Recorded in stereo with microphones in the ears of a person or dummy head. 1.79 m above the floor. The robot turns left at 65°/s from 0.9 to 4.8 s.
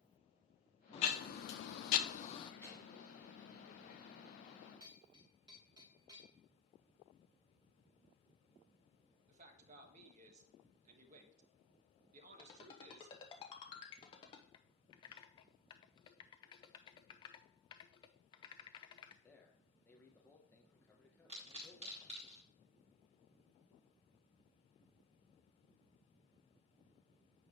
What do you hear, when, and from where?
0.9 s ticking: 135° left, 0.6 m; by 2.5 s 35° left, 0.6 m
2.6 s a gunshot: 10° left (ahead or behind), 4.5 m; by 2.9 s 30° left (ahead or behind), 4.5 m
4.8 s a bell: 25° right (ahead or behind), 1.1 m
9.3 s a man speaking: 40° right (ahead or behind), 1.5 m
12.4 s a ringtone: 35° left (ahead or behind), 1.0 m
14.5 s typing on a keyboard: 30° left (ahead or behind), 0.7 m
19.2 s a man speaking: 15° left (ahead or behind), 0.9 m
21.3 s a pop: 40° right (ahead or behind), 2 m